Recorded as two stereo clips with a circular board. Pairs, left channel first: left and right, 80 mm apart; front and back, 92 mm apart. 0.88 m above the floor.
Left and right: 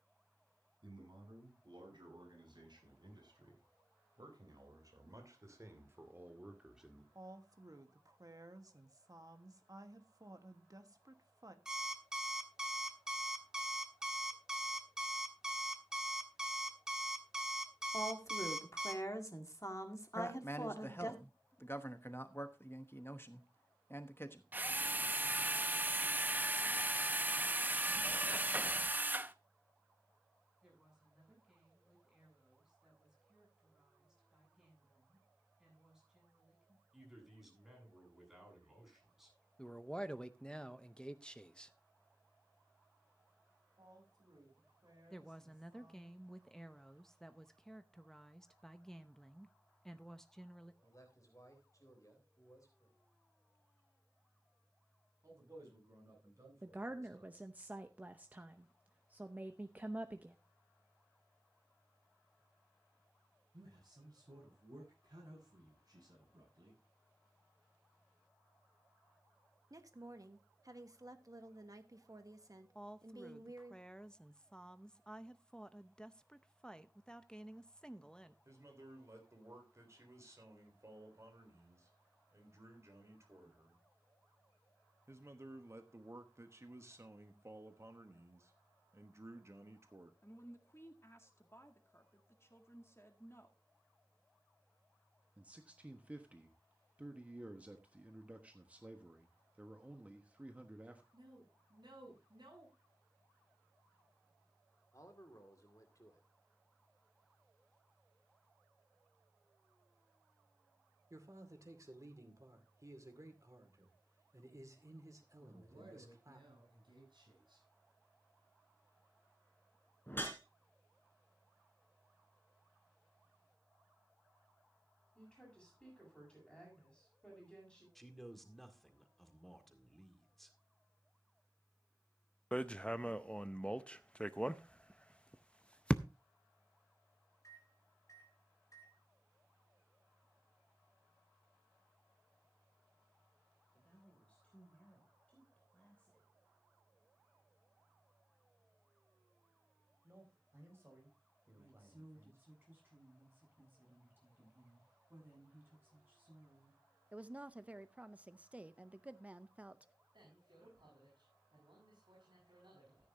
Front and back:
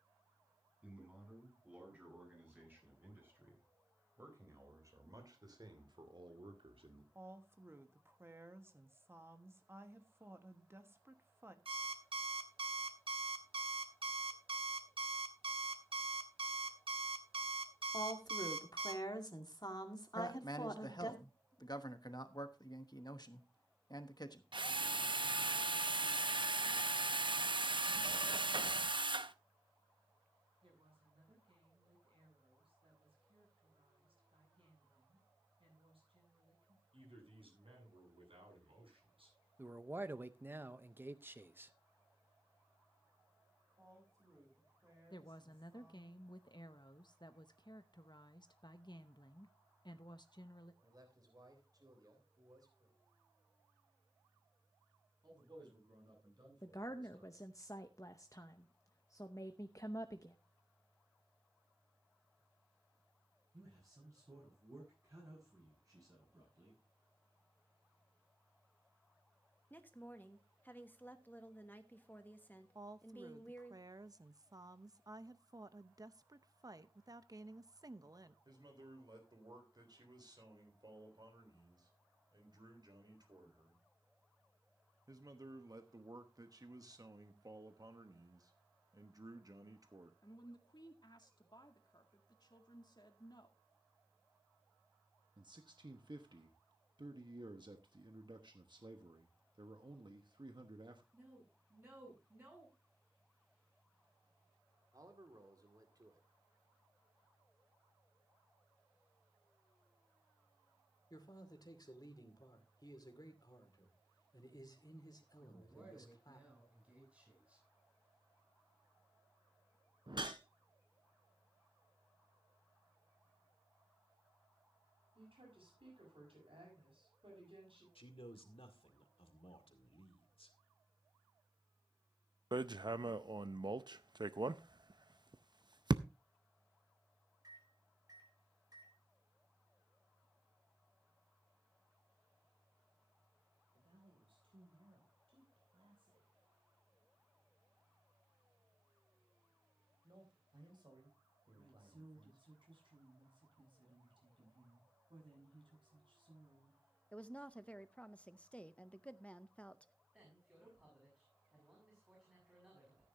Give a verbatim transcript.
In the modern, larger organization of industry, working hours are much the same for all workers in the... All through the prayers and psalms, I had fought a desperate fight. All through the prayers and psalms, Pratt I had managed fought the helm. The governor could not work the Yankee notion, and the kitchen. There was another game with arrows that was characterized by gambling and was generally... Either these men were without emotions. We were wide awake now and gave chase. All through the prayers there was another game with arrows that was characterized by gambling and was generally... He left his wife, Julia, who was free. All the boys were grown up and done. The gardener was in sight last time, so made me come up again. You have some sort of work cut out for you, she said abruptly. Next morning, having slept little the night before the ascent, all and through being weary... the prayers and psalms, I had fought a desperate fight without gaining a single inch. His mother let the work that she was sewing fall upon her knees and drew Johnny toward her. His mother let the work that she was sewing fall upon her knees and drew Johnny toward her. And when the Queen asked to buy the carpet, the children said no. In sixteen fifty, thirty years after the introduction of slavery, there were only three hundred Africans. No, no, no. Oliver rose and went to it. Your father takes a leading part. He is a great orator and is in his element in this class. Now engage chase. You tried to speak of her to Agnes, but again she... She knows nothing of Martin Leeds. Sledgehammer on mulch. Take one. The valley was too narrow, too placid. No, I am sorry. My sword of Sir Tristram and Sir Quincy had taken him, for then he took such sorrow. It was not a very promising state, and the good man felt... Then Fyodor Pavlovich had one misfortune after another.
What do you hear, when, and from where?
0.8 s a man speaking: 105° right, 7.5 m; by 7.0 s straight behind, 2 m
7.2 s a woman speaking: 120° right, 1.3 m
11.7 s an alarm clock: 170° right, 1.3 m
17.9 s a woman speaking: 45° left, 1.8 m
20.1 s a man speaking: 35° left, 1.1 m
24.5 s a drill: 155° right, 0.5 m
30.6 s a woman speaking: 170° right, 8 m
36.9 s a man speaking: 175° right, 8 m
39.6 s a man speaking: 155° left, 0.7 m
43.8 s a woman speaking: 125° right, 4.5 m
45.1 s a woman speaking: 10° left, 0.7 m
50.8 s a man speaking: 135° left, 3.5 m
55.2 s a man speaking: 140° right, 8 m
56.6 s a woman speaking: 30° right, 0.7 m
63.5 s a man speaking: 130° right, 9.5 m
69.7 s a woman speaking: 65° right, 1.3 m
72.8 s a woman speaking: 165° left, 0.7 m
78.5 s a man speaking: 140° right, 3.5 m
85.1 s a man speaking: 140° right, 1.0 m
90.2 s a woman speaking: 35° left, 2 m
95.4 s a man speaking: 160° right, 1.2 m
101.1 s a woman speaking: 115° right, 8.5 m
104.9 s a man speaking: 135° left, 2 m
111.1 s a man speaking: 45° right, 2 m
115.4 s a man speaking: 105° right, 8 m
120.1 s a whoosh: 150° left, 2.0 m
125.2 s a woman speaking: 170° left, 7 m
128.0 s a man speaking: 5° left, 1.9 m
132.5 s hammering: 165° left, 0.5 m
137.4 s a microwave: 135° left, 4 m
143.7 s a man speaking: 165° left, 3 m
150.0 s a man speaking: 145° right, 5.5 m
151.5 s a woman speaking: 155° right, 9 m
157.1 s a woman speaking: 55° right, 0.6 m
160.1 s a man speaking: 110° right, 6 m